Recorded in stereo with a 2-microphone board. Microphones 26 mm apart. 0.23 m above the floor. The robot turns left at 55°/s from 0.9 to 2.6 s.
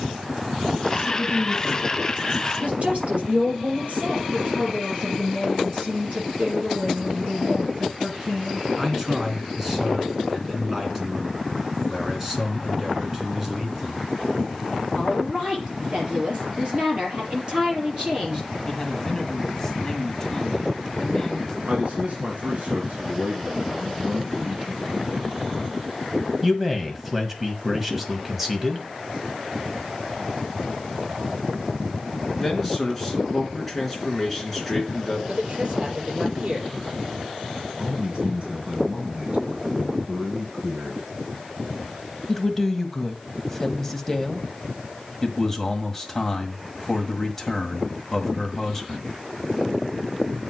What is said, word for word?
'Twas just as the old woman said. The travails of the morning seemed to fade away over the warmth of her kingdom. I tried to serve and enlighten them, whereas some endeavored to mislead them. All right, said Lewis, whose manner had entirely changed. He had an enervated, slangy tone and manner. I dismiss my first services away from the town as one of the ancient families. You may, Fledgeby graciously conceded. Then a sort of syncope transformation straightened up. But the kiss happened in my ear. All these things have but a moment to become thoroughly clear. It would do you good, said Missus Dale. It was almost time for the return of her husband.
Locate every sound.
1.1 s a woman speaking: 115° left, 1.9 m; by 2.5 s 35° left, 1.9 m
2.6 s a woman speaking: 50° right (ahead or behind), 4.5 m
4.3 s a woman speaking: 50° right (ahead or behind), 6 m
8.8 s a man speaking: 5° right (ahead or behind), 3 m
15.0 s a woman speaking: 35° right (ahead or behind), 5.5 m
18.6 s a man speaking: 20° left (ahead or behind), 1.4 m
21.6 s a man speaking: 55° right (ahead or behind), 2 m
26.4 s a man speaking: 5° right (ahead or behind), 1.3 m
32.4 s a man speaking: 10° left (ahead or behind), 3.5 m
35.3 s a man speaking: 40° right (ahead or behind), 6.5 m
37.8 s a man speaking: 30° right (ahead or behind), 2.5 m
42.3 s a woman speaking: 15° left (ahead or behind), 1.1 m
45.2 s a man speaking: 10° left (ahead or behind), 1.6 m